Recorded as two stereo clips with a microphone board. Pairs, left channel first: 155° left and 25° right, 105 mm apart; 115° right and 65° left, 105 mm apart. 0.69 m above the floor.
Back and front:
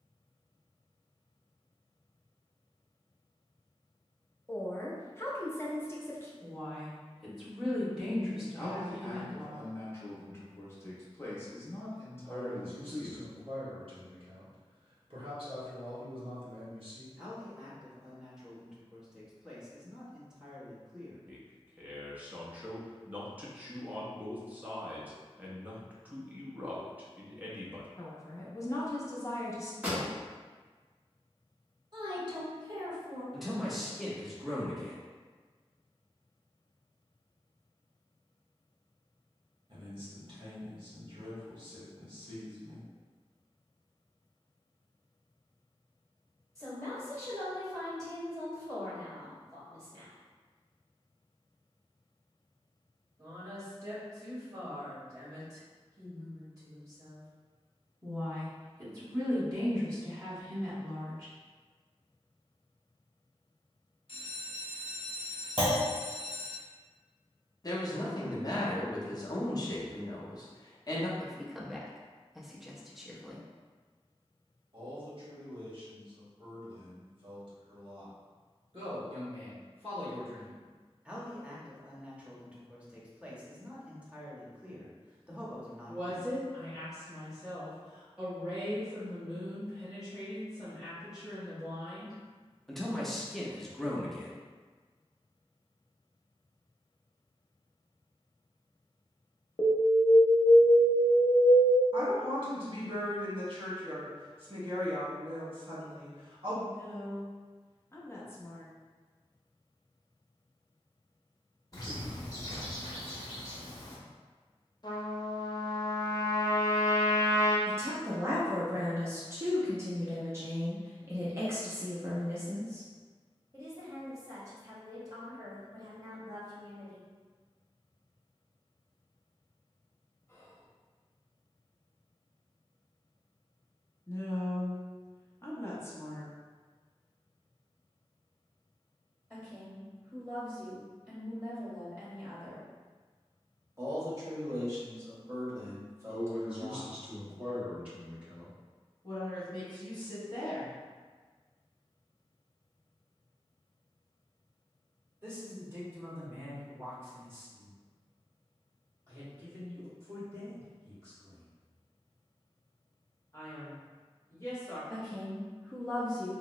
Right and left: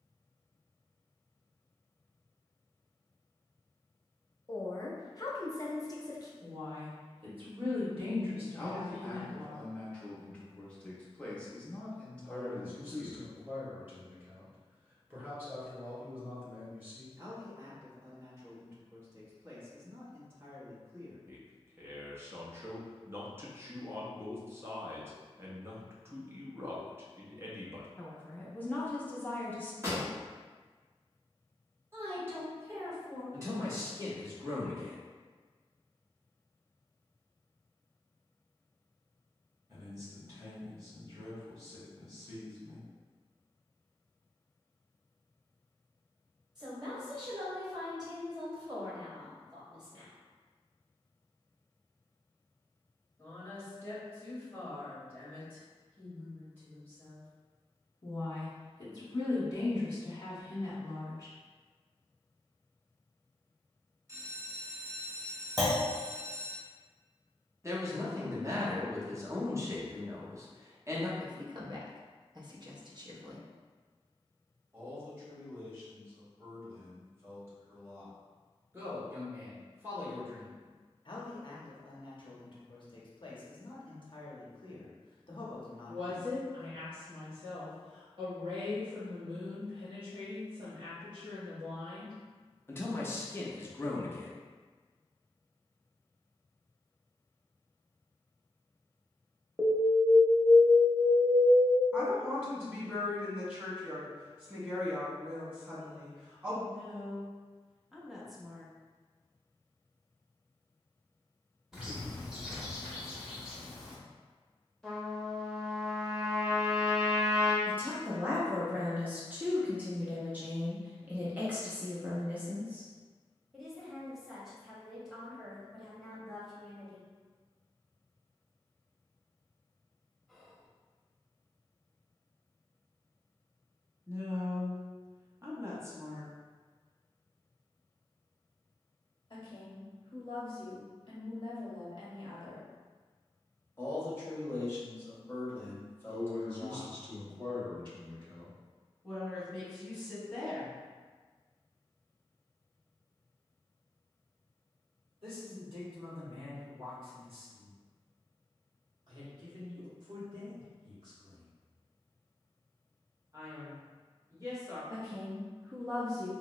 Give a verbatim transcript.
Or how can seven sticks of ca- Why, it's really dangerous to How have the you act of animal. unnatural intercourse takes place is not entirely Always used to clear. inquire into an account. Perhaps after all, he was not the man you seek. How the act of unnatural intercourse takes place is not entirely clear. Take care, Sancho, not to chew on both sides and not to erupt in anybody. However, it was not his desire to sleep. I don't care for. Until my skin has grown again. An instantaneous and dreadful sickness seized me. So Mousie should only find tins on the floor now, thought Miss Mapp. Gone a step too far, damn it, he murmured to himself. Why, it's really dangerous to have him at large. There was nothing the matter with his own shapely nose, and not if we come back, I suggested cheerfully. All the tribulations of Birdland fell to her lot. Go, young man, follow your dream. How the act of unnatural intercourse takes place is not entirely clear. The hobos are not. Was it, I asked myself, a ray from the moon penetrating some aperture in the blind? Until my skin has grown again. I don't want him to be buried in the churchyard, Snegarion wailed suddenly. I'll... No, I'm not smart. The top elaborate around us, too, continued Emma Jane, in an ecstasy of reminiscence. It is the hand of such as have lived on earth but have not loved humanity. No, I'm not smart. A king who loves you and will never love any other. All the tribulations of Birdland fell to her lot. Always useless to inquire into an account. What on earth makes you sit there? This is the dictum of the man who walks in his sleep. I had given you up for dead, he exclaimed. I am... Yes, sir. A king who loves you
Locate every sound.
4.5 s a woman speaking: 150° right, 0.6 m
6.4 s a woman speaking: 65° left, 1.4 m
8.6 s a man speaking: 175° right, 0.7 m
12.3 s a man speaking: straight ahead, 1.6 m
17.2 s a man speaking: 50° left, 1.0 m
21.3 s a man speaking: 35° left, 0.6 m
28.0 s a woman speaking: 175° right, 0.5 m
29.8 s a pop: 35° left, 1.0 m
31.9 s a woman speaking: 5° left, 1.1 m
33.3 s a man speaking: 70° left, 1.2 m
39.7 s a man speaking: 10° left, 1.5 m
46.5 s a woman speaking: 30° left, 2.0 m
53.2 s a woman speaking: 50° right, 0.9 m
58.0 s a woman speaking: 75° right, 1.1 m
64.1 s a bell: 125° left, 0.6 m
65.6 s a clunk: 10° left, 1.2 m
67.6 s a woman speaking: 120° left, 0.7 m
71.2 s a woman speaking: 65° left, 0.7 m
74.7 s a man speaking: 5° left, 1.3 m
78.7 s a man speaking: 5° left, 1.9 m
81.0 s a man speaking: 100° right, 0.8 m
85.9 s a woman speaking: 60° left, 0.9 m
92.7 s a man speaking: 120° right, 0.5 m
99.6 s an alarm: 140° left, 0.5 m
101.9 s a woman speaking: 5° right, 1.4 m
106.7 s a woman speaking: 150° left, 0.6 m
111.7 s a bird: 145° left, 1.0 m
114.8 s a trumpet: 165° left, 0.8 m
117.7 s a woman speaking: 10° left, 0.6 m
123.5 s a woman speaking: 15° right, 1.2 m
130.3 s whispering: 160° left, 0.5 m
134.1 s a woman speaking: 110° left, 0.7 m
139.3 s a woman speaking: 95° right, 0.9 m
143.8 s a man speaking: 60° right, 0.8 m
146.1 s a man speaking: 50° left, 1.4 m
149.0 s a woman speaking: 160° left, 1.3 m
155.2 s a man speaking: 45° left, 1.6 m
159.1 s a man speaking: 35° left, 1.7 m
163.3 s a man speaking: 105° left, 1.1 m
164.9 s a woman speaking: 60° left, 0.8 m